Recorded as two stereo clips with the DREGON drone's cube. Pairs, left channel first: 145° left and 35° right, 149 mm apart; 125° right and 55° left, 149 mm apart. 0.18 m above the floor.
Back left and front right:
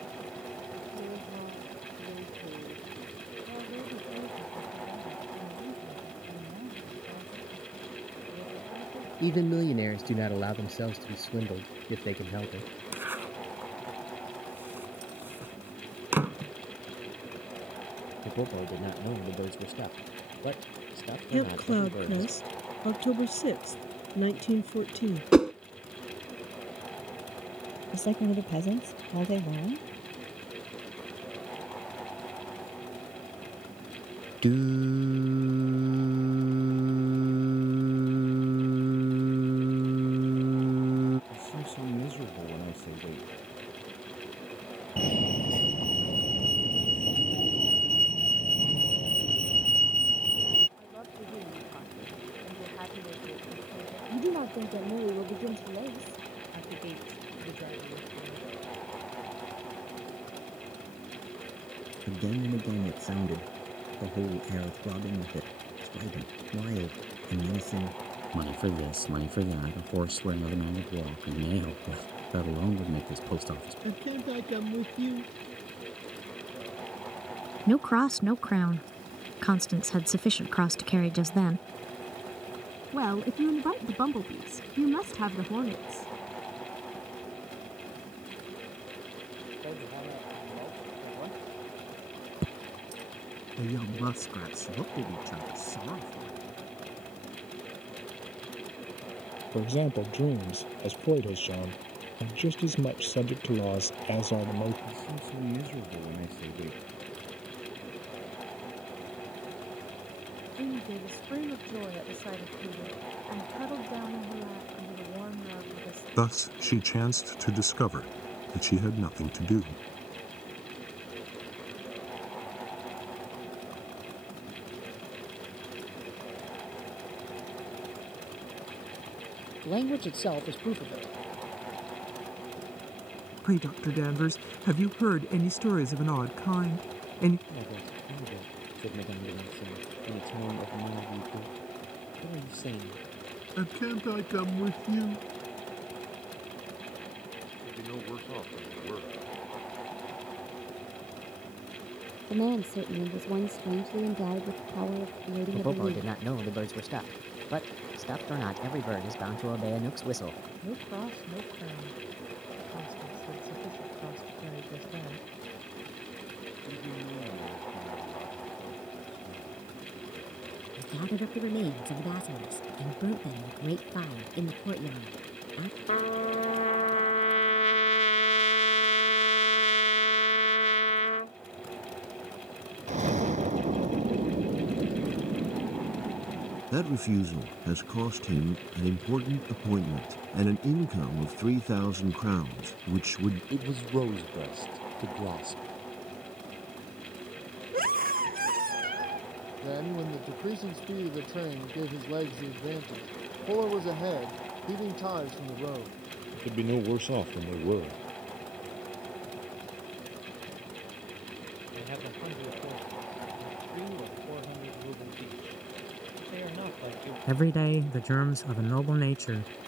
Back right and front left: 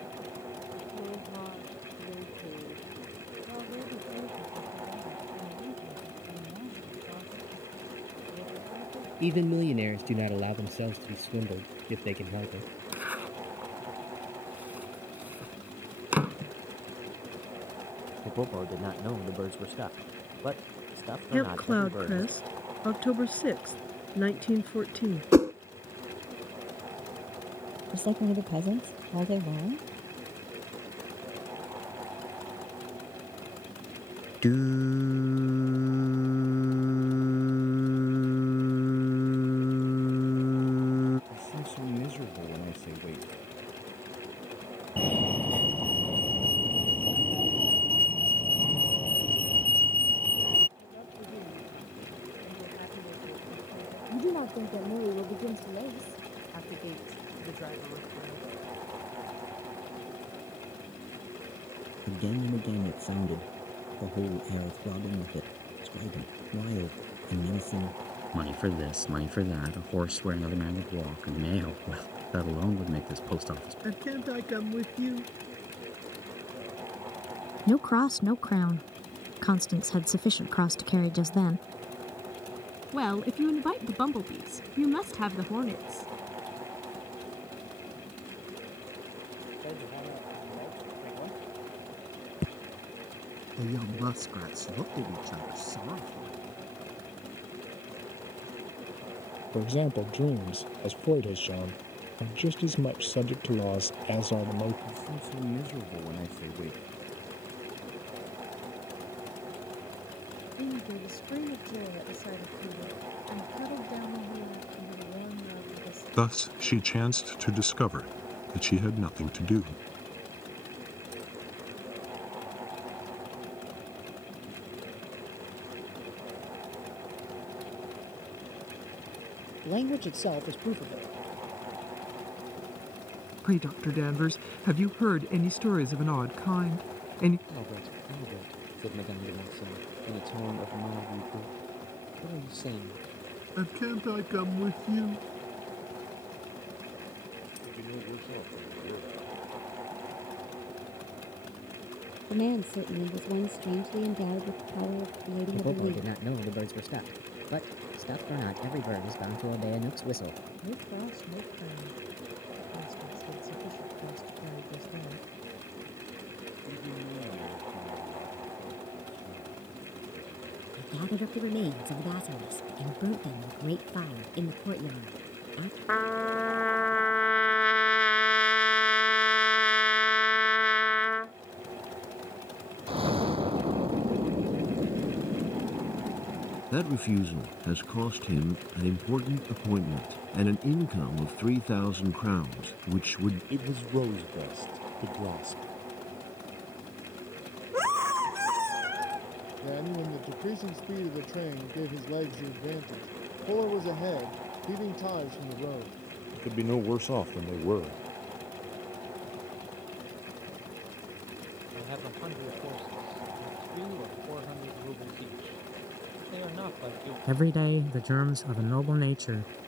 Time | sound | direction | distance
0.9 | a woman speaking | 65° right | ?
3.5 | a woman speaking | 5° left | ?
9.2 | a man speaking | 85° left | ?
12.9 | a zipper | 5° left | ?
18.2 | a man speaking | 130° left | ?
21.3 | a woman speaking | 155° left | ?
25.3 | a whoosh | 40° left | ?
27.9 | a woman speaking | 110° left | ?
34.4 | singing | 65° right | ?
41.3 | a man speaking | 165° right | ?
45.0 | a fire alarm | 155° left | ?
50.8 | a woman speaking | 125° right | ?
54.1 | a woman speaking | 80° right | ?
56.5 | a woman speaking | 55° right | ?
62.1 | a man speaking | 95° right | ?
68.3 | a man speaking | 25° right | ?
73.8 | a man speaking | 15° right | ?
77.7 | a woman speaking | 130° right | ?
82.9 | a woman speaking | 30° right | ?
89.6 | hammering | 85° right | ?
93.6 | a woman speaking | 95° left | ?
99.5 | a man speaking | 170° right | ?
104.8 | a man speaking | 50° right | ?
110.6 | a woman speaking | 110° right | ?
116.2 | a man speaking | 165° left | ?
129.7 | a man speaking | 160° right | ?
133.4 | a woman speaking | 175° left | ?
137.5 | a man speaking | 175° left | ?
143.6 | a man speaking | 100° left | ?
147.5 | a man speaking | 135° right | ?
152.3 | a woman speaking | 100° right | ?
155.5 | a man speaking | 125° right | ?
160.6 | a woman speaking | 115° right | ?
166.7 | a man speaking | 160° right | ?
170.8 | a woman speaking | 170° right | ?
175.9 | a trumpet | 155° left | ?
182.9 | an explosion | 5° left | ?
186.7 | a man speaking | 65° right | ?
193.5 | a man speaking | 25° left | ?
197.7 | a scream | 20° right | ?
199.6 | a man speaking | 95° right | ?
206.3 | a man speaking | 55° right | ?
211.8 | a man speaking | straight ahead | ?
217.3 | a man speaking | 95° left | ?